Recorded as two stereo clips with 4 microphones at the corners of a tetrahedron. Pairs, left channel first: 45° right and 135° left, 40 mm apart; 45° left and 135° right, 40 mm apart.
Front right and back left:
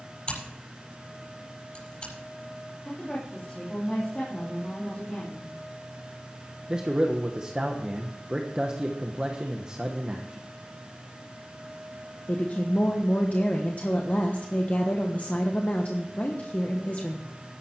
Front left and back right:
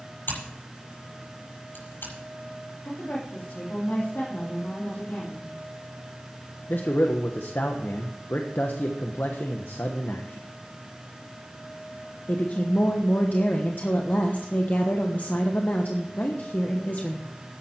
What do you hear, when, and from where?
0.3 s scissors: 20° left, 8 m
2.8 s a woman speaking: 20° left, 2.5 m
6.7 s a man speaking: 70° left, 1.1 m
12.3 s a woman speaking: 5° left, 1.1 m